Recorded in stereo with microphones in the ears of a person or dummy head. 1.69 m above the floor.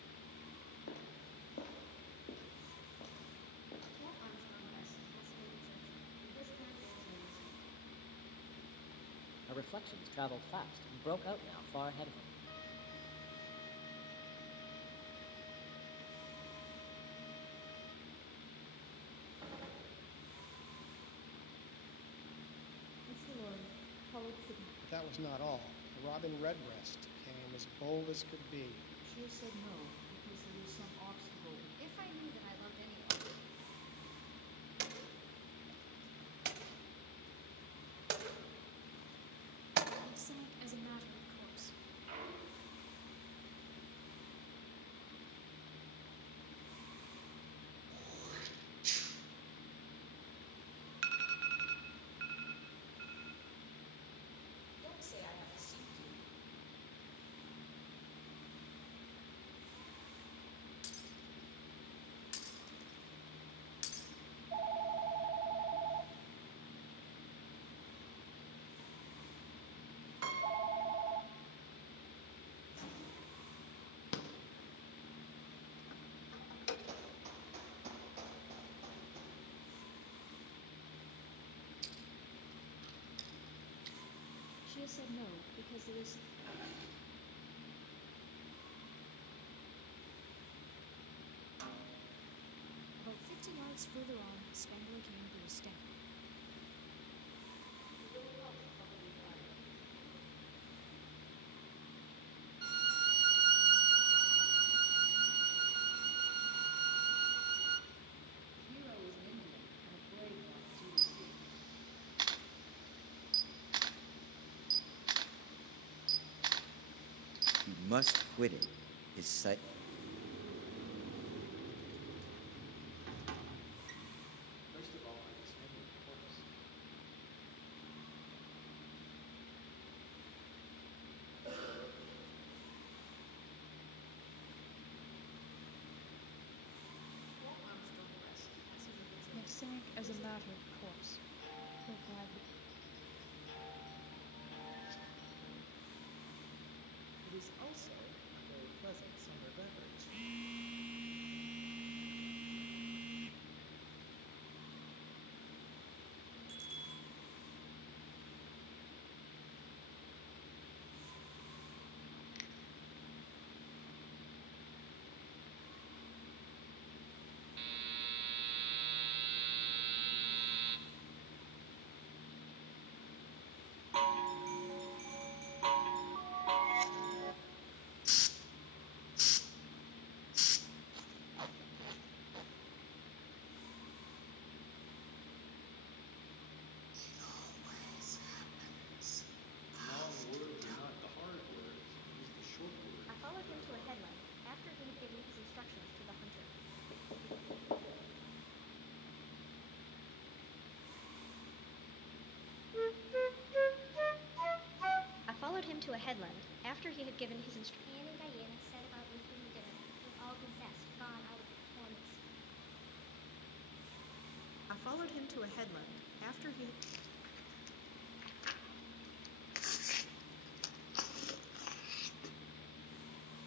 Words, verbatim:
Her reflections traveled fast and broke out now far ahead of him. Mister Lord, Hollow City. But that was not all. Robin Redbreast came as bold as could be. She said no, because there was some obstacle. If I knew that I loved anyone. It sank as a matter of course. Don't say I have deceived you. She has said no, because there is... About fifty yards further on, Spangler came to a stand. The little house covered with ivy is beautiful. The hero is an Indian, and a brave one, as you will see. You must quit it. It's such... First of all, I must name it, of course. Paul Armstrong West, passenger control. It sank as a matter of course. Replied the... It is also a very pleasant summer beverage. I followed him to a headland after he had given his instructions to the hunter. I followed him to a headland after he had given his instructions. Anne and Diana set about making the dinner, with all the zest gone out of the performance. I followed him to a headland after he had...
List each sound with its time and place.
0.9 s footsteps: 50° left (ahead or behind), 3.5 m; by 3.9 s 25° left (ahead or behind), 5 m
4.0 s a woman speaking: 40° left (ahead or behind), 4 m
9.5 s a man speaking: 20° left (ahead or behind), 1.0 m
12.5 s a violin: 30° left (ahead or behind), 2 m
19.4 s a gunshot: 25° right (ahead or behind), 3 m
23.1 s a woman speaking: 5° left (ahead or behind), 1.9 m
24.8 s a man speaking: 50° left (ahead or behind), 0.8 m
29.0 s a woman speaking: 30° right (ahead or behind), 3 m
31.8 s a woman speaking: 55° right (ahead or behind), 2.5 m
33.1 s hammering: 55° right (ahead or behind), 4 m
40.0 s a woman speaking: 70° right (ahead or behind), 3.5 m
42.1 s a clunk: 40° right (ahead or behind), 5.5 m
47.9 s throat clearing: 45° right (ahead or behind), 7.5 m
51.0 s an alarm: 75° right (ahead or behind), 3 m
54.8 s a woman speaking: 35° left (ahead or behind), 6.5 m
60.8 s breaking glass: 75° left (ahead or behind), 7 m
64.3 s a phone ringing: 35° right (ahead or behind), 1.1 m
70.2 s a piano: 90° right, 3.5 m
72.7 s a microwave: 40° left (ahead or behind), 8 m
74.1 s a rattle: 65° left (ahead or behind), 1.8 m
76.9 s running footsteps: 35° right (ahead or behind), 5.5 m; by 79.3 s 30° right (ahead or behind), 7.5 m
81.8 s chewing: 45° right (ahead or behind), 5 m
84.7 s a woman speaking: 45° left (ahead or behind), 1.2 m
86.3 s a drawer: 20° right (ahead or behind), 6 m
91.6 s a snare drum: 75° right (ahead or behind), 2 m
93.0 s a woman speaking: 85° right, 1.0 m
98.0 s a woman speaking: 20° left (ahead or behind), 5.5 m
102.6 s a violin: 30° right (ahead or behind), 0.5 m
108.6 s a woman speaking: 45° right (ahead or behind), 4 m
111.0 s a camera shutter: 20° right (ahead or behind), 1.0 m
117.7 s a man speaking: 65° right (ahead or behind), 0.7 m
119.7 s a sliding door: 60° right (ahead or behind), 2 m
124.7 s a man speaking: 25° left (ahead or behind), 4.5 m
131.3 s a cough: 40° right (ahead or behind), 7 m
137.4 s a woman speaking: 85° left, 6.5 m
139.3 s a woman speaking: 25° left (ahead or behind), 1.1 m
141.4 s a chime: 70° left (ahead or behind), 6.5 m
147.2 s a woman speaking: 80° right, 2 m
150.1 s a phone buzzing: 10° right (ahead or behind), 1.0 m
156.5 s a bicycle bell: 40° right (ahead or behind), 5 m
162.3 s a finger snap: 50° left (ahead or behind), 1.5 m
167.6 s a buzzer: 55° right (ahead or behind), 2.5 m
173.9 s a chime: 40° right (ahead or behind), 1.5 m
178.1 s a hiss: 70° left (ahead or behind), 0.7 m
180.9 s tape being pulled: 30° right (ahead or behind), 1.4 m
186.9 s whispering: 70° right (ahead or behind), 3.5 m
189.8 s a man speaking: 65° left (ahead or behind), 3.5 m
193.1 s a woman speaking: 20° right (ahead or behind), 2 m
196.9 s knocking: 50° left (ahead or behind), 1.8 m
202.7 s a flute: 5° right (ahead or behind), 0.6 m
205.3 s a woman speaking: 5° left (ahead or behind), 1.8 m
207.9 s a woman speaking: 10° right (ahead or behind), 3 m
214.7 s a woman speaking: 60° left (ahead or behind), 1.5 m
216.8 s chewing: 60° left (ahead or behind), 1.1 m